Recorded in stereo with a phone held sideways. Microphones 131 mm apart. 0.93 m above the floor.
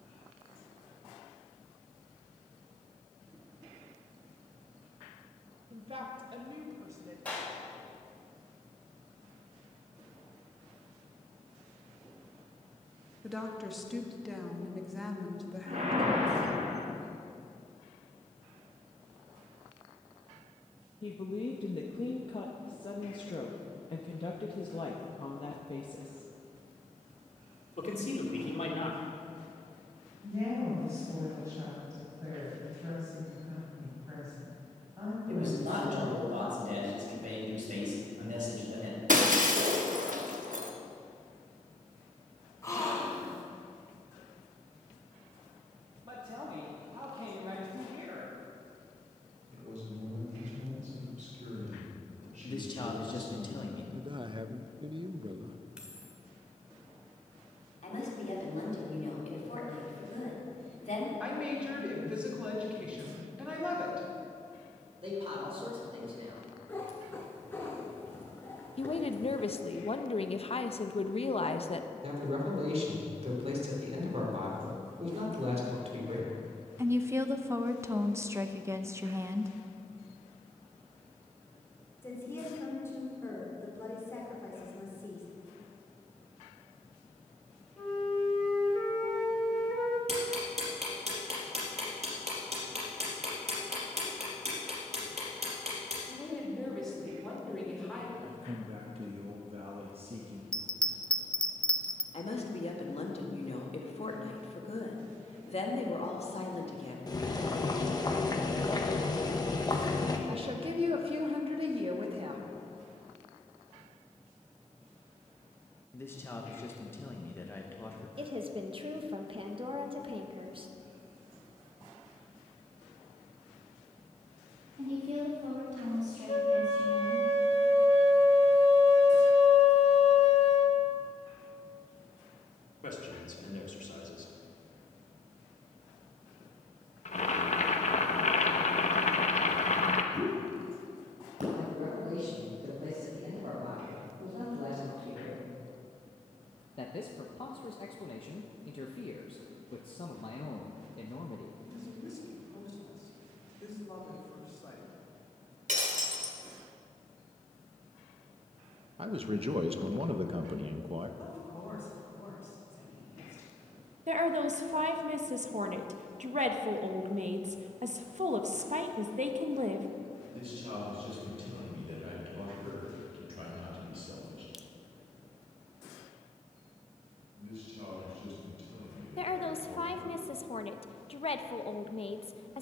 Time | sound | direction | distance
5.7 | a woman speaking | 50° right (ahead or behind) | 1.4 m
7.2 | a clap | 10° left (ahead or behind) | 4 m
13.2 | a woman speaking | centre (ahead or behind) | 1.4 m
15.7 | a whoosh | 60° right (ahead or behind) | 1.8 m
21.0 | a woman speaking | 40° left (ahead or behind) | 0.8 m
27.8 | a man speaking | 60° left (ahead or behind) | 2 m
30.2 | a woman speaking | 20° right (ahead or behind) | 5.5 m
35.3 | a man speaking | 80° right | 4.5 m
39.1 | breaking glass | 85° right | 1.1 m
42.6 | a gasp | 25° left (ahead or behind) | 2 m
46.0 | a man speaking | 35° right (ahead or behind) | 1.6 m
49.5 | a man speaking | 65° right (ahead or behind) | 3.5 m
52.4 | a man speaking | 35° left (ahead or behind) | 1.5 m
53.9 | a man speaking | 40° right (ahead or behind) | 0.6 m
55.8 | a dropped coin | 5° right (ahead or behind) | 1.7 m
57.8 | a woman speaking | 65° left (ahead or behind) | 3 m
61.2 | a woman speaking | 10° right (ahead or behind) | 3 m
65.0 | a man speaking | 45° right (ahead or behind) | 4 m
66.7 | a cat meowing | 15° left (ahead or behind) | 2.0 m
68.8 | a woman speaking | 50° left (ahead or behind) | 0.7 m
72.0 | a man speaking | 50° right (ahead or behind) | 2.5 m
76.8 | a woman speaking | 20° right (ahead or behind) | 0.6 m
82.0 | a woman speaking | 20° left (ahead or behind) | 3 m
87.8 | a flute | 5° left (ahead or behind) | 3 m
90.1 | ticking | 55° right (ahead or behind) | 3.5 m
96.1 | a woman speaking | 5° left (ahead or behind) | 3.5 m
98.2 | a man speaking | 45° right (ahead or behind) | 1.1 m
100.5 | a bell | 5° left (ahead or behind) | 0.5 m
102.1 | a woman speaking | 55° left (ahead or behind) | 1.7 m
107.1 | boiling | 30° left (ahead or behind) | 1.1 m
110.3 | a woman speaking | 45° right (ahead or behind) | 1.4 m
115.9 | a man speaking | 20° left (ahead or behind) | 0.9 m
118.2 | a woman speaking | 40° right (ahead or behind) | 1.1 m
124.8 | a woman speaking | 60° right (ahead or behind) | 1.8 m
126.3 | a flute | 50° left (ahead or behind) | 1.3 m
132.8 | a man speaking | 75° left (ahead or behind) | 1.9 m
137.1 | boiling | 60° left (ahead or behind) | 0.8 m
140.1 | a pop | 70° right (ahead or behind) | 5.5 m
141.5 | a man speaking | 70° right (ahead or behind) | 3 m
146.8 | a man speaking | 45° left (ahead or behind) | 0.8 m
151.6 | a woman speaking | 25° left (ahead or behind) | 2.5 m
155.7 | breaking glass | 70° right (ahead or behind) | 1.6 m
159.0 | a man speaking | 45° right (ahead or behind) | 0.7 m
161.2 | a woman speaking | 15° left (ahead or behind) | 4 m
164.1 | a woman speaking | 65° right (ahead or behind) | 0.8 m
170.3 | a man speaking | 50° right (ahead or behind) | 4 m
174.5 | dripping | centre (ahead or behind) | 0.6 m
177.4 | a man speaking | 50° right (ahead or behind) | 3 m
179.2 | a woman speaking | 50° left (ahead or behind) | 0.6 m